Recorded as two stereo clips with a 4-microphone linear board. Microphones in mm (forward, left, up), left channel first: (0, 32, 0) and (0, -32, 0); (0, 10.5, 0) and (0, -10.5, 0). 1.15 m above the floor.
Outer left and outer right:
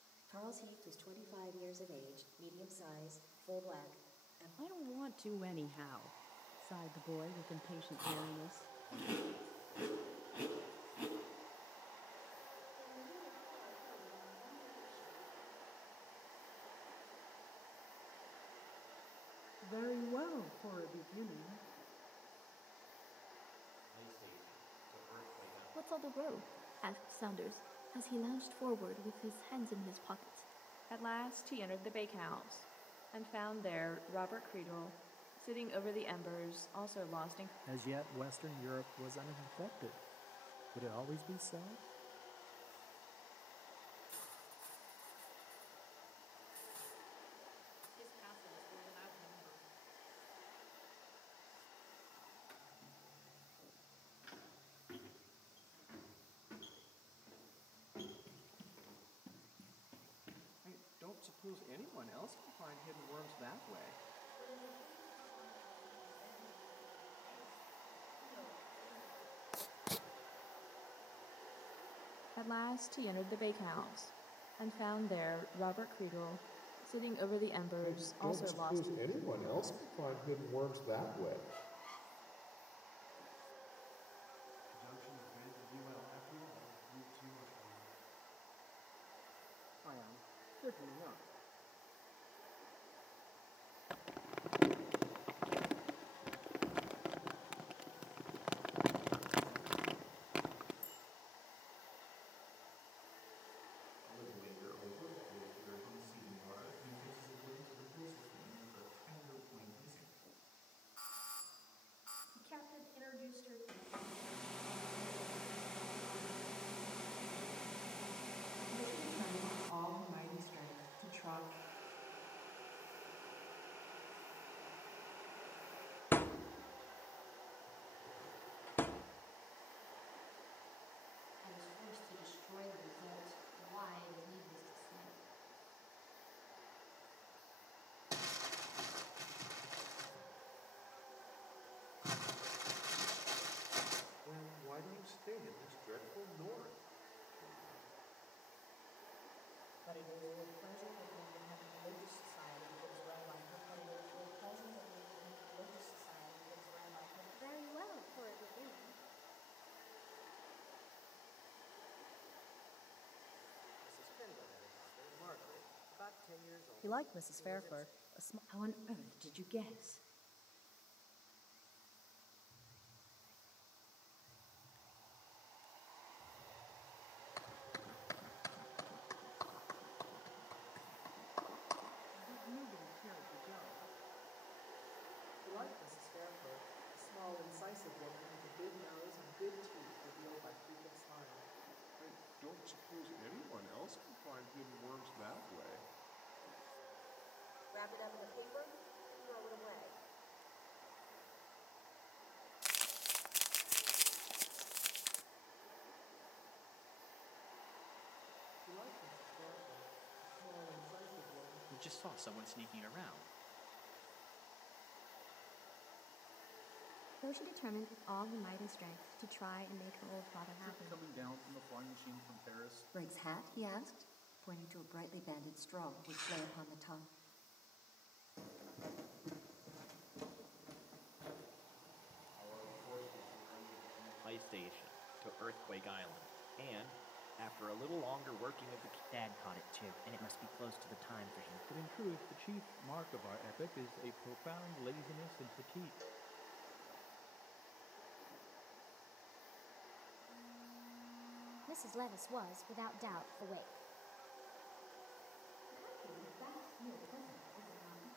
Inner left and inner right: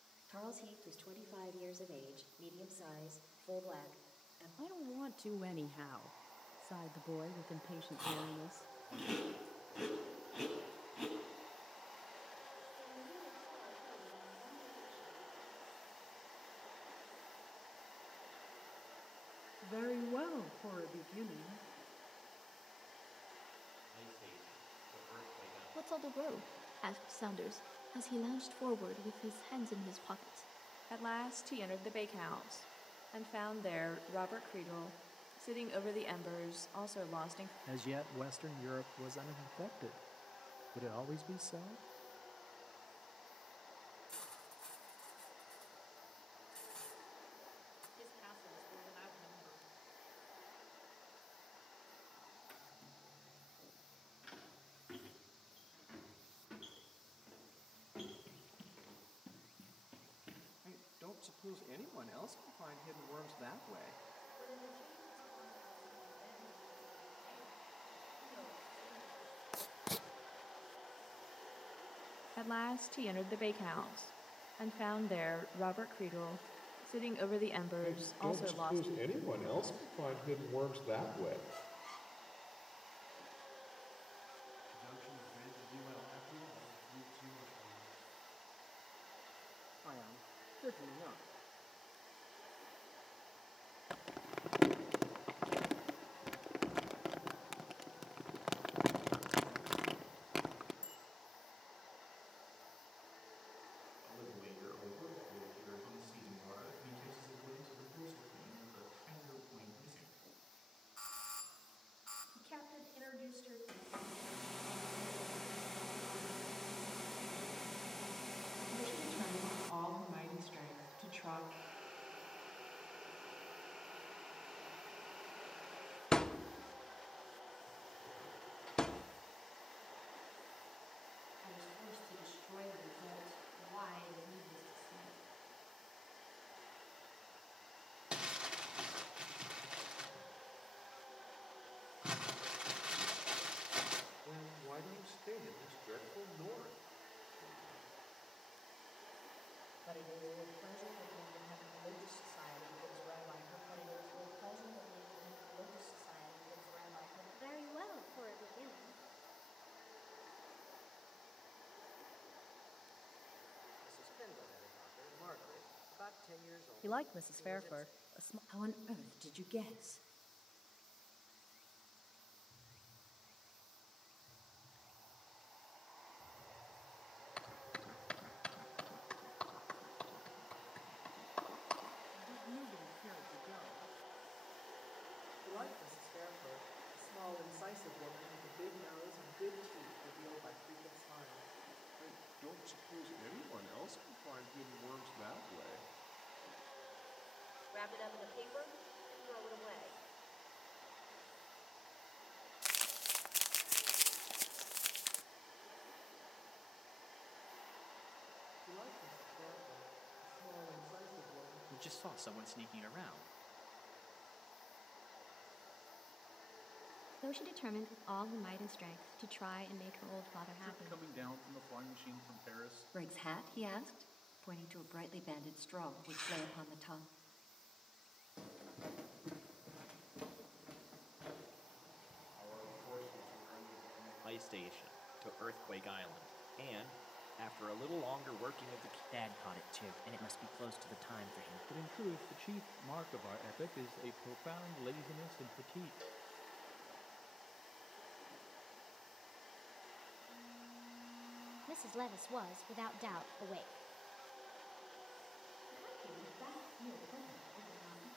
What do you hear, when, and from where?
0.3 s a woman speaking: 70° right (ahead or behind), 2 m; by 4.5 s 45° right (ahead or behind), 4 m
4.6 s a woman speaking: 10° right (ahead or behind), 0.6 m
7.9 s chewing: 30° right (ahead or behind), 9.5 m
12.8 s a woman speaking: 85° right, 5.5 m
19.6 s a woman speaking: 85° left, 1.2 m
23.9 s a man speaking: 70° right (ahead or behind), 4.5 m
25.8 s a woman speaking: 25° right (ahead or behind), 1.0 m
30.9 s a woman speaking: 20° left (ahead or behind), 1.1 m
37.7 s a man speaking: 35° right (ahead or behind), 0.6 m
44.1 s cutlery clinking: 20° left (ahead or behind), 4.5 m
48.0 s a woman speaking: 5° left (ahead or behind), 3.5 m
52.5 s footsteps: 10° right (ahead or behind), 6 m; by 59.0 s 45° right (ahead or behind), 9 m
58.3 s running footsteps: 70° right (ahead or behind), 6 m; by 60.4 s 50° right (ahead or behind), 6 m
60.6 s a man speaking: 35° right (ahead or behind), 1.7 m
64.4 s a woman speaking: 20° left (ahead or behind), 5.5 m
69.5 s writing: centre (ahead or behind), 0.6 m
72.4 s a woman speaking: 80° left, 0.9 m
77.8 s a man speaking: 65° left (ahead or behind), 4.5 m
81.5 s a squeak: 15° left (ahead or behind), 1.3 m
84.7 s a man speaking: 85° right, 7 m
89.8 s a man speaking: 85° right, 1.1 m
93.9 s crumpling: 15° right (ahead or behind), 0.9 m
100.8 s a bicycle bell: 45° right (ahead or behind), 8 m
104.0 s a man speaking: 50° right (ahead or behind), 9.5 m
111.0 s a doorbell: 20° left (ahead or behind), 4.5 m
112.3 s a woman speaking: 25° right (ahead or behind), 7 m
113.7 s a hair dryer: 10° left (ahead or behind), 0.9 m
118.7 s a woman speaking: 45° right (ahead or behind), 6.5 m
121.5 s boiling: 40° right (ahead or behind), 8.5 m
126.1 s a thud: 30° left (ahead or behind), 0.7 m
131.4 s a woman speaking: 80° right, 9 m
138.1 s crumpling: 60° right (ahead or behind), 2 m
144.2 s a man speaking: 60° right (ahead or behind), 3 m
149.8 s a woman speaking: 30° left (ahead or behind), 5 m
153.7 s a woman speaking: 60° right (ahead or behind), 6.5 m
157.3 s a woman speaking: 40° left (ahead or behind), 3.5 m
163.8 s a man speaking: 35° left (ahead or behind), 3.5 m
166.8 s a woman speaking: 55° left (ahead or behind), 0.5 m
168.5 s a woman speaking: 15° right (ahead or behind), 1.6 m
172.5 s an explosion: 50° right (ahead or behind), 3.5 m
177.4 s a clap: 50° left (ahead or behind), 3.5 m
182.1 s a woman speaking: 40° right (ahead or behind), 1.9 m
185.4 s a woman speaking: 75° right (ahead or behind), 3.5 m
192.0 s a man speaking: 15° right (ahead or behind), 2.5 m
197.7 s a woman speaking: 55° left (ahead or behind), 4.5 m
202.6 s crumpling: 5° right (ahead or behind), 0.5 m
208.7 s a woman speaking: 65° right (ahead or behind), 2.5 m
211.7 s a man speaking: 5° right (ahead or behind), 1.1 m
217.2 s a woman speaking: 50° left (ahead or behind), 0.9 m
220.6 s a man speaking: 85° right, 1.9 m
222.9 s a woman speaking: 55° left (ahead or behind), 1.6 m
226.0 s tearing paper: 5° left (ahead or behind), 5 m
228.4 s footsteps: 50° right (ahead or behind), 1.9 m; by 233.4 s 75° right (ahead or behind), 4.5 m
232.4 s a man speaking: 75° right (ahead or behind), 7.5 m
234.2 s a man speaking: 25° right (ahead or behind), 0.9 m
239.1 s a man speaking: 20° left (ahead or behind), 0.9 m
241.7 s a man speaking: 25° left (ahead or behind), 0.6 m
246.0 s a cowbell: 55° right (ahead or behind), 1.2 m
250.2 s a flute: 85° right, 9.5 m
251.7 s a woman speaking: 55° right (ahead or behind), 0.8 m
255.7 s a woman speaking: 70° right (ahead or behind), 5 m